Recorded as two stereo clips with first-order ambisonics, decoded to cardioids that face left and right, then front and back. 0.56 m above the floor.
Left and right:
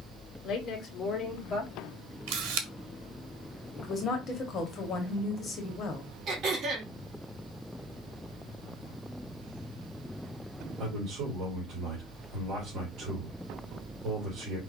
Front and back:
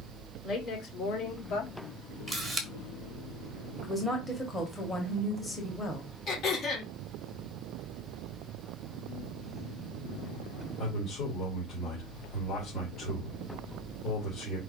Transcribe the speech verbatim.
Late next morning, Buck? It was not difficult for one who knew the city well. I've been so lonely tonight, and last night too. All that she had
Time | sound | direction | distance
0.4 | a woman speaking | 50° left | 1.6 m
2.3 | a camera shutter | 95° right | 1.2 m
3.8 | a woman speaking | 65° left | 1.3 m
6.3 | throat clearing | 45° right | 1.8 m
10.8 | a man speaking | 50° right | 2.5 m